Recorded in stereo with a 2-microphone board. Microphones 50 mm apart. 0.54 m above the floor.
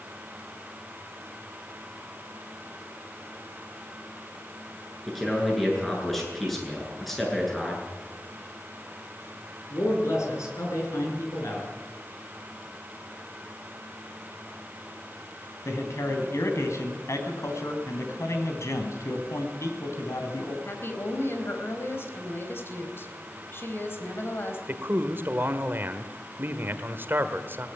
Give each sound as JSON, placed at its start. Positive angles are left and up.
{"t": 5.1, "sound": "a man speaking", "side_deg": 5, "distance_m": 8.5}
{"t": 9.7, "sound": "a man speaking", "side_deg": 80, "distance_m": 7.5}
{"t": 15.7, "sound": "a man speaking", "side_deg": 75, "distance_m": 3.5}
{"t": 20.6, "sound": "a woman speaking", "side_deg": 50, "distance_m": 3.5}
{"t": 24.7, "sound": "a man speaking", "side_deg": -45, "distance_m": 1.6}